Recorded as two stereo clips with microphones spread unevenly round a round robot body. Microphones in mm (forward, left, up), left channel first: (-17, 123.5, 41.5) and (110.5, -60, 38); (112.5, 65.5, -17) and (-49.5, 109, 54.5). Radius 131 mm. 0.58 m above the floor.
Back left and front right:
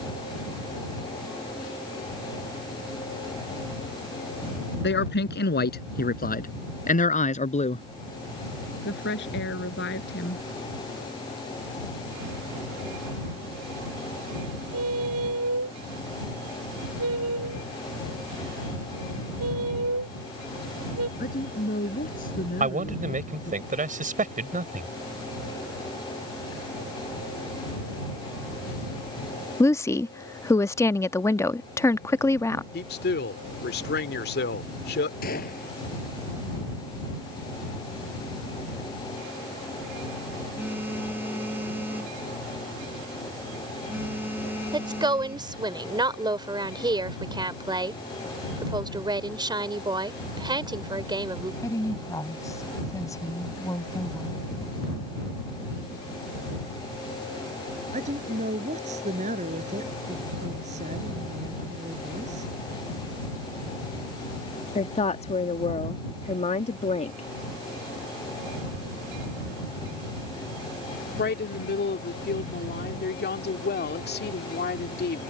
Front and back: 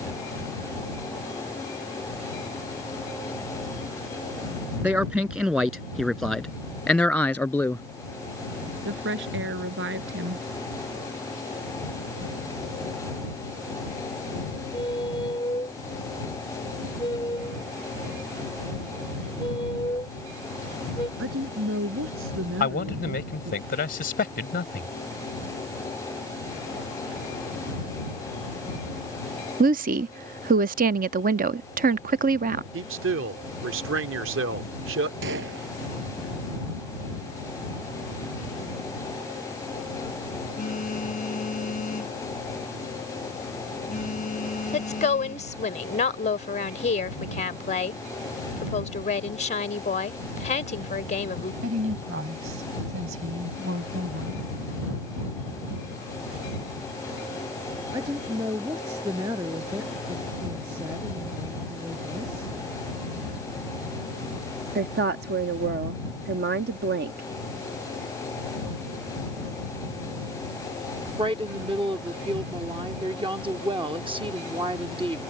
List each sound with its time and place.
4.8 s a man speaking: 85° left; by 7.8 s 65° left
8.8 s a woman speaking: 175° left
14.7 s a squeak: 95° right
21.2 s a woman speaking: 175° right
22.6 s a man speaking: straight ahead
29.6 s a woman speaking: 175° right
32.7 s a man speaking: 170° left
35.2 s a gunshot: 175° right
40.6 s a phone buzzing: 25° left
44.7 s a woman speaking: 15° left
51.6 s a woman speaking: 155° right
57.9 s a woman speaking: 120° right
64.8 s a woman speaking: 165° left
71.2 s a woman speaking: 95° left